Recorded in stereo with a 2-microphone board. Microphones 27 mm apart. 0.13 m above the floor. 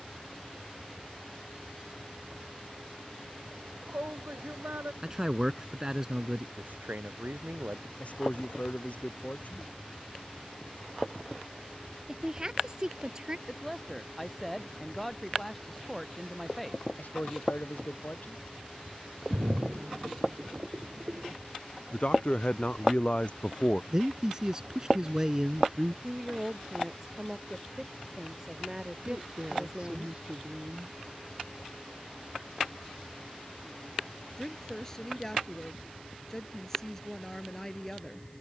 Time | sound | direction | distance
3.5 | a shout | 75° right (ahead or behind) | ?
5.0 | a man speaking | 25° right (ahead or behind) | ?
6.6 | a man speaking | 80° right | ?
8.0 | a man speaking | 50° left (ahead or behind) | ?
12.1 | a woman speaking | 25° right (ahead or behind) | ?
13.5 | a man speaking | centre (ahead or behind) | ?
17.0 | a man speaking | 70° left (ahead or behind) | ?
19.3 | a splash | 45° right (ahead or behind) | ?
21.9 | a man speaking | 40° left (ahead or behind) | ?
23.9 | a man speaking | 20° right (ahead or behind) | ?
26.0 | a woman speaking | 15° right (ahead or behind) | ?
29.1 | a woman speaking | 35° right (ahead or behind) | ?
34.4 | a woman speaking | 15° left (ahead or behind) | ?